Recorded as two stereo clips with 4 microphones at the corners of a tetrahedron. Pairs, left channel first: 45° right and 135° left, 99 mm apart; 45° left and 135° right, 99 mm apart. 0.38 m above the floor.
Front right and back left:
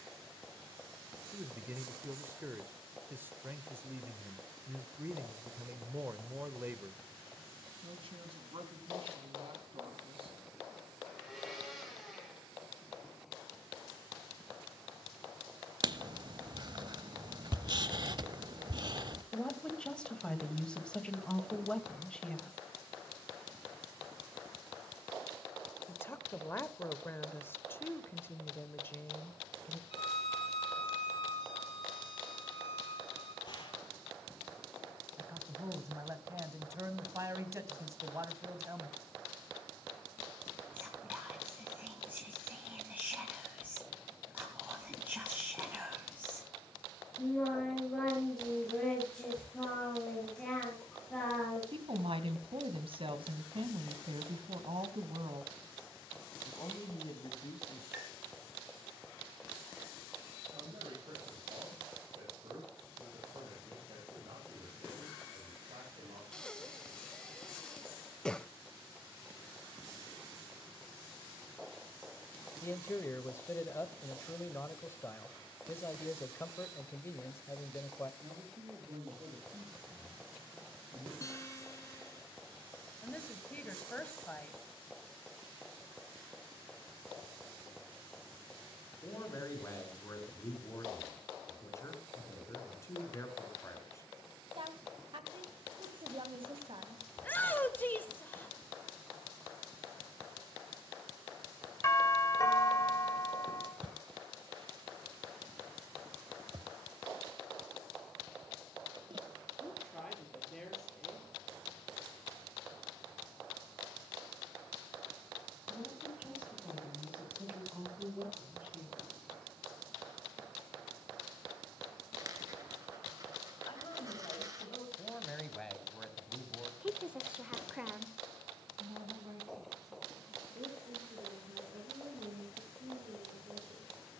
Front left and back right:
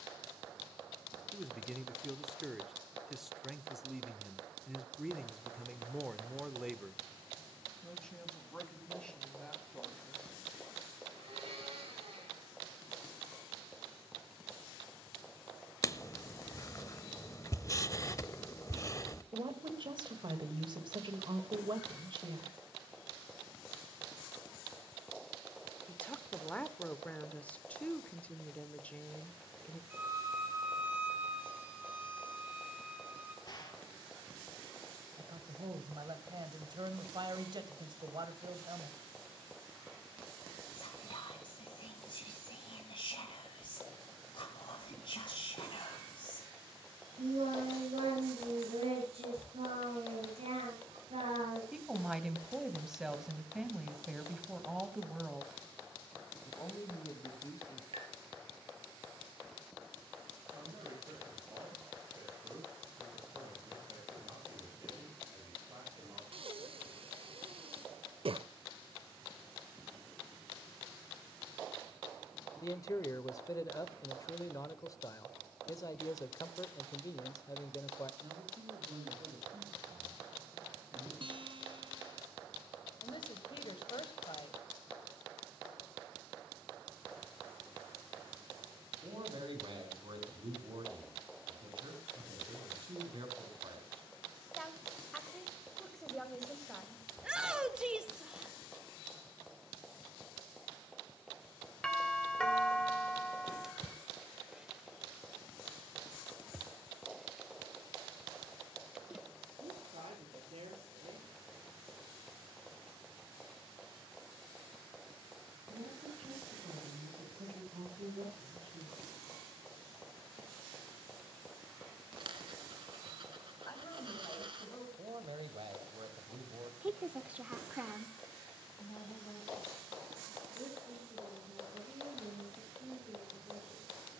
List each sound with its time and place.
1.3 s a man speaking: 140° left, 0.8 m
7.8 s a woman speaking: 125° left, 3 m
11.1 s a blender: 135° right, 8.5 m
15.8 s writing: 100° left, 0.7 m
19.3 s a woman speaking: 125° right, 1.9 m
25.9 s a woman speaking: 15° right, 1.0 m
29.9 s a violin: 65° right, 4.5 m
33.5 s a gunshot: 5° right, 3.5 m
35.2 s a man speaking: 170° right, 1.9 m
40.7 s whispering: 65° left, 2.0 m
47.2 s singing: 130° right, 10 m
51.7 s a woman speaking: 140° left, 2 m
56.5 s a man speaking: 5° right, 2.5 m
57.9 s tapping: 160° right, 3 m
60.5 s a man speaking: 170° left, 9 m
66.3 s breathing: 125° right, 0.6 m
72.6 s a man speaking: 10° left, 1.1 m
78.2 s a man speaking: straight behind, 4.5 m
81.2 s a guitar: 105° right, 1.4 m
83.0 s a woman speaking: 25° left, 2 m
89.0 s a man speaking: 105° right, 5 m
94.5 s a woman speaking: 130° left, 2.5 m
97.2 s a shout: 70° right, 1.1 m
101.8 s a doorbell: 30° right, 2 m
103.6 s a splash: 140° left, 0.7 m
109.6 s a woman speaking: 130° right, 7 m
115.7 s a woman speaking: 150° right, 9.5 m
122.2 s a dropped coin: 170° right, 2.5 m
123.7 s a woman speaking: straight ahead, 5.5 m
125.0 s a man speaking: 130° right, 1.8 m
126.8 s a woman speaking: straight behind, 0.9 m
128.8 s a woman speaking: 85° left, 3 m
130.6 s a woman speaking: 160° left, 6 m